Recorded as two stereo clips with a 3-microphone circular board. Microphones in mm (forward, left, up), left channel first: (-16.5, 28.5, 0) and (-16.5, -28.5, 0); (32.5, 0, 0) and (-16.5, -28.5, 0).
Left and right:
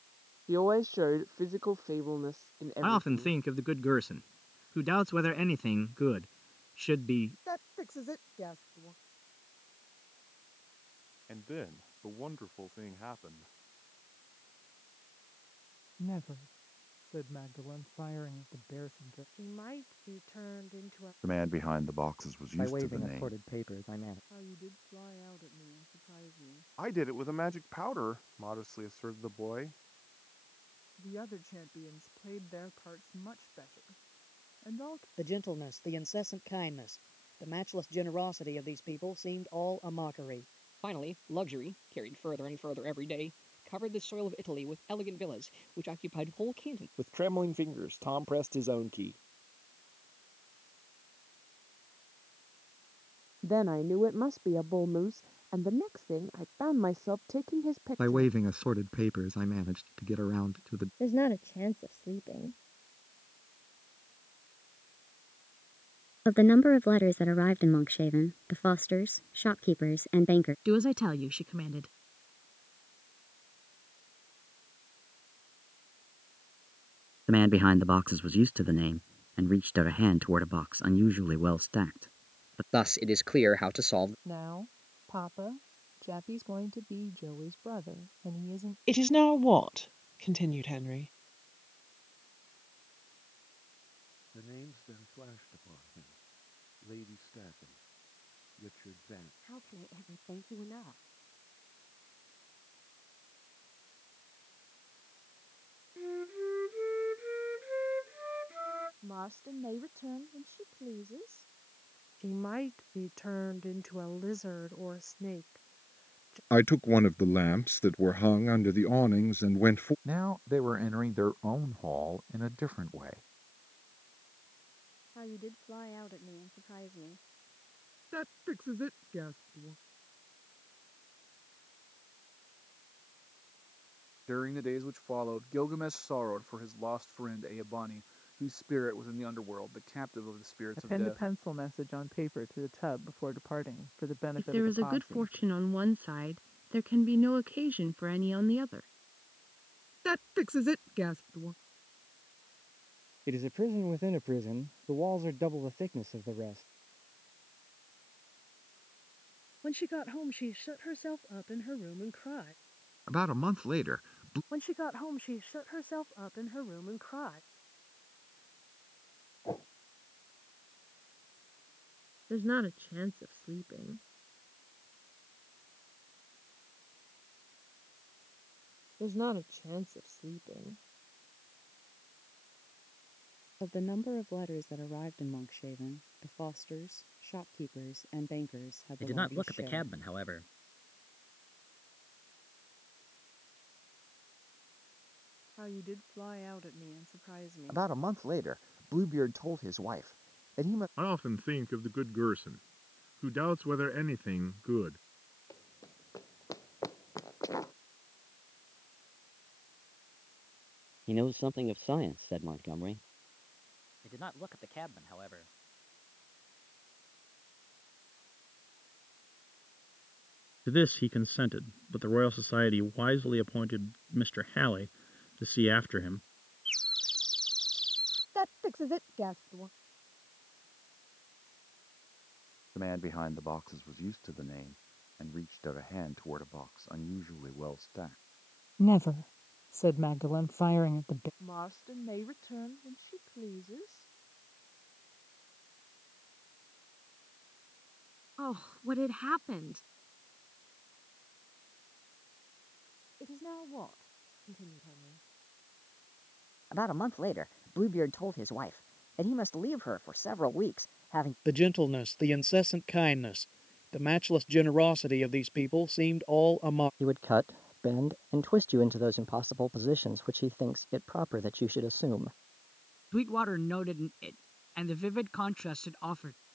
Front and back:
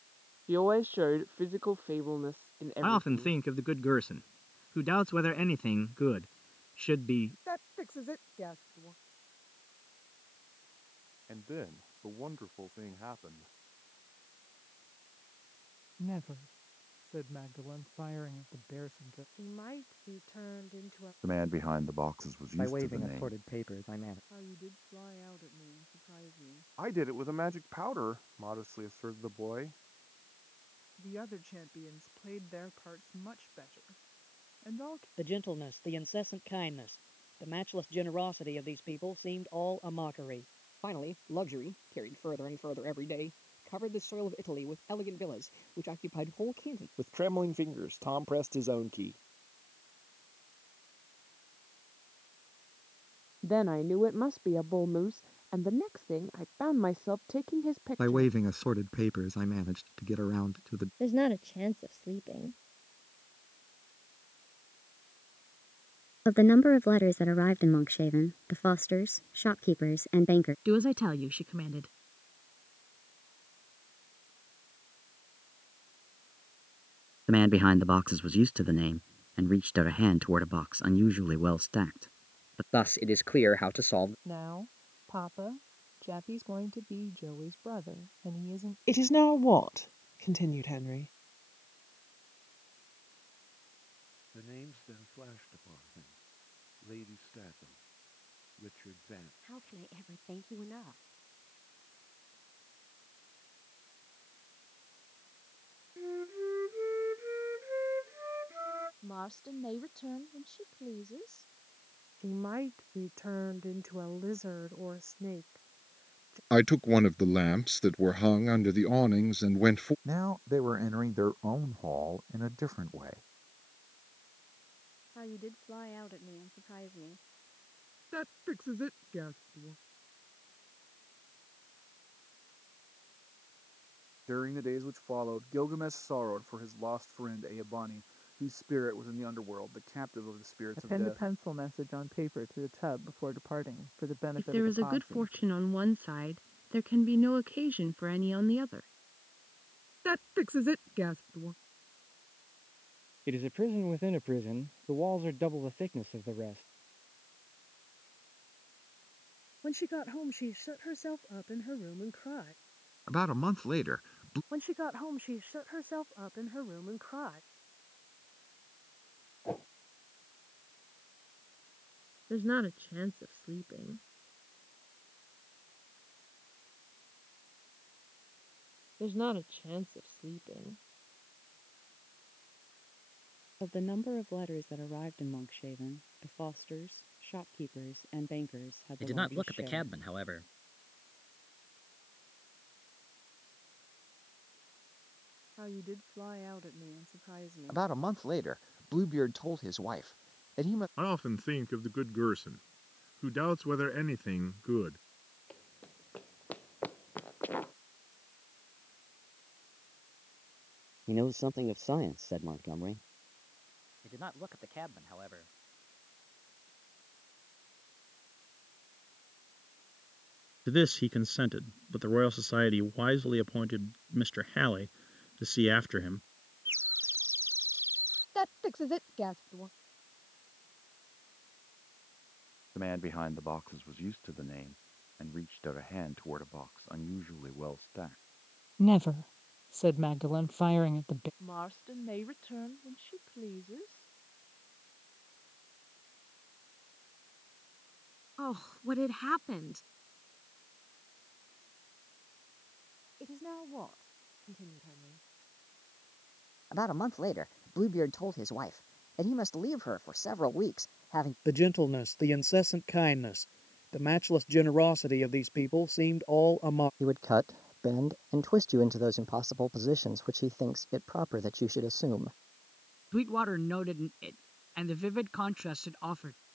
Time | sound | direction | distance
0.5 | a woman speaking | 100° right | ?
2.8 | a man speaking | straight ahead | ?
7.5 | a woman speaking | 85° left | ?
11.3 | a man speaking | straight behind | ?
16.0 | a woman speaking | 130° left | ?
19.4 | a woman speaking | 55° left | ?
21.2 | a man speaking | straight behind | ?
22.6 | a man speaking | 85° left | ?
24.3 | a woman speaking | 105° left | ?
26.8 | a man speaking | 170° left | ?
31.0 | a woman speaking | 115° left | ?
35.2 | a man speaking | 80° left | ?
40.8 | a man speaking | 15° left | ?
47.0 | a man speaking | 125° right | ?
53.4 | a woman speaking | 80° right | ?
58.0 | a man speaking | 70° right | ?
61.0 | a woman speaking | 120° left | ?
66.2 | a woman speaking | 50° left | ?
70.7 | a woman speaking | 135° right | ?
77.3 | a man speaking | 110° right | ?
82.7 | a man speaking | 15° right | ?
84.2 | a woman speaking | 115° right | ?
88.9 | a woman speaking | 10° left | ?
94.3 | a man speaking | 90° left | ?
99.4 | a woman speaking | 120° left | ?
106.0 | a flute | 145° right | ?
109.0 | a woman speaking | 50° right | ?
112.2 | a woman speaking | straight behind | ?
116.5 | a man speaking | 115° left | ?
120.0 | a man speaking | 150° right | ?
125.2 | a woman speaking | 75° left | ?
128.1 | a woman speaking | 110° right | ?
134.3 | a man speaking | 170° right | ?
140.8 | a woman speaking | 175° left | ?
144.4 | a woman speaking | 120° right | ?
150.1 | a woman speaking | 155° right | ?
153.3 | a man speaking | 95° right | ?
159.6 | a woman speaking | 35° left | ?
163.1 | a man speaking | 40° right | ?
164.5 | a woman speaking | 155° left | ?
169.4 | a whoosh | 100° left | ?
172.3 | a woman speaking | 115° right | ?
179.0 | a woman speaking | 90° right | ?
183.6 | a woman speaking | 80° left | ?
189.0 | a man speaking | 125° left | ?
195.6 | a woman speaking | straight behind | ?
197.7 | a man speaking | 60° right | ?
201.0 | a man speaking | 70° right | ?
205.5 | running footsteps | 100° left | ?
211.1 | a man speaking | 145° right | ?
214.0 | a man speaking | 160° left | ?
220.7 | a man speaking | 130° left | ?
226.7 | a bird | 170° left | ?
228.3 | a woman speaking | 50° right | ?
232.8 | a man speaking | 85° left | ?
238.8 | a woman speaking | 120° left | ?
241.4 | a woman speaking | 95° left | ?
248.4 | a woman speaking | 65° right | ?
253.2 | a woman speaking | 125° left | ?
256.7 | a man speaking | 40° left | ?
261.4 | a man speaking | 20° left | ?
267.0 | a man speaking | 140° right | ?
273.1 | a man speaking | 145° left | ?